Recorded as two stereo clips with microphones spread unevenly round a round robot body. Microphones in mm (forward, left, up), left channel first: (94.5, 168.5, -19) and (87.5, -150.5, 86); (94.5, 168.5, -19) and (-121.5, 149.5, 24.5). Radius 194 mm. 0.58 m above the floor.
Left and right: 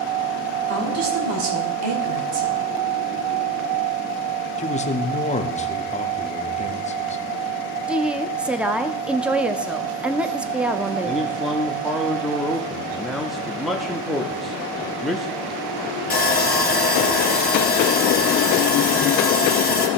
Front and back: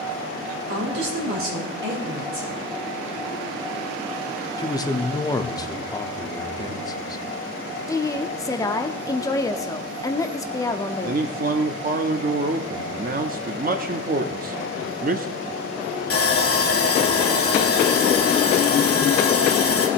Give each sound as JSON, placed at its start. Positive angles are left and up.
{"t": 0.7, "sound": "a woman speaking", "azimuth_deg": -160, "distance_m": 1.8}
{"t": 4.6, "sound": "a man speaking", "azimuth_deg": 55, "distance_m": 0.9}
{"t": 7.9, "sound": "a woman speaking", "azimuth_deg": 30, "distance_m": 0.7}
{"t": 11.0, "sound": "a man speaking", "azimuth_deg": 150, "distance_m": 0.6}
{"t": 16.1, "sound": "sawing", "azimuth_deg": 20, "distance_m": 2.5}